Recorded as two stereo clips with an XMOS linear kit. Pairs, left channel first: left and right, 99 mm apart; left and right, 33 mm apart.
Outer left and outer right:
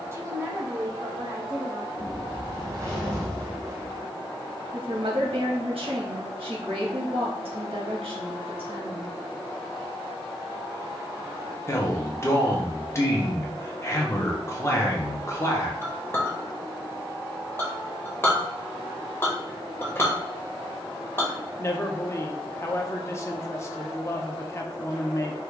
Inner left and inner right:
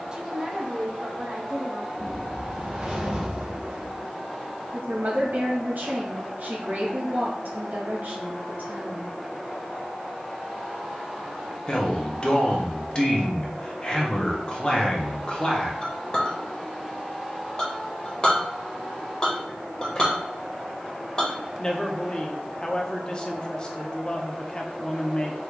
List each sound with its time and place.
0.1 s a woman speaking: 25° right (ahead or behind), 0.9 m; by 1.9 s 30° right (ahead or behind), 2.5 m
1.9 s a whoosh: 35° right (ahead or behind), 1.2 m
4.7 s a woman speaking: 65° right (ahead or behind), 1.7 m
11.7 s a man speaking: 30° left (ahead or behind), 1.0 m
15.8 s a clink: 20° left (ahead or behind), 1.1 m
21.6 s a man speaking: 30° left (ahead or behind), 0.7 m